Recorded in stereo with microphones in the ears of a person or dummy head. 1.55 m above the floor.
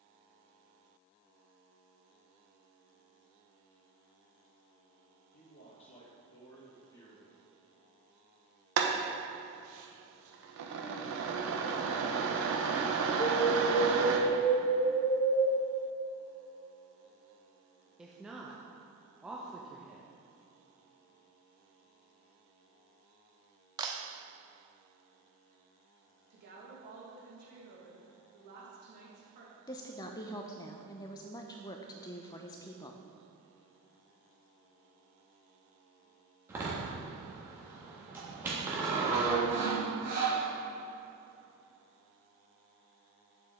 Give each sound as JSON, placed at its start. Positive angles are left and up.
{"t": 5.3, "sound": "a man speaking", "side_deg": 45, "distance_m": 1.7}
{"t": 8.8, "sound": "boiling", "side_deg": -75, "distance_m": 1.0}
{"t": 13.2, "sound": "an alarm", "side_deg": 35, "distance_m": 1.2}
{"t": 18.0, "sound": "a woman speaking", "side_deg": 0, "distance_m": 0.6}
{"t": 23.8, "sound": "a camera shutter", "side_deg": -25, "distance_m": 0.6}
{"t": 26.3, "sound": "a woman speaking", "side_deg": -55, "distance_m": 2.0}
{"t": 29.7, "sound": "a woman speaking", "side_deg": 25, "distance_m": 0.7}
{"t": 36.5, "sound": "a door slam", "side_deg": -10, "distance_m": 1.5}
{"t": 39.5, "sound": "sawing", "side_deg": -65, "distance_m": 2.5}